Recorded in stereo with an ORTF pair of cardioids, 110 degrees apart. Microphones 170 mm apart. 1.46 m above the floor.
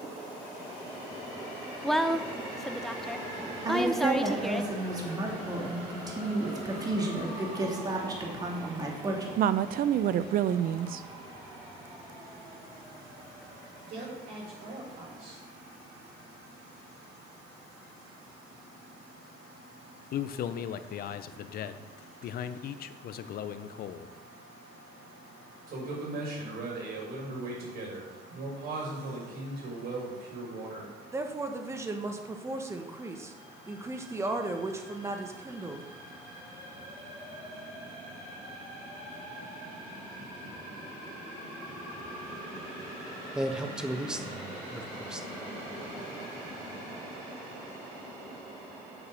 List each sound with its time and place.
1.8 s a woman speaking: straight ahead, 0.8 m
3.6 s a woman speaking: 20° right, 2.5 m
9.4 s a woman speaking: 60° right, 0.7 m
13.8 s a woman speaking: 60° right, 6 m
20.1 s a man speaking: 60° left, 0.8 m
25.7 s a man speaking: 65° right, 6 m
31.1 s a woman speaking: 15° right, 1.5 m
43.4 s a man speaking: 5° right, 1.2 m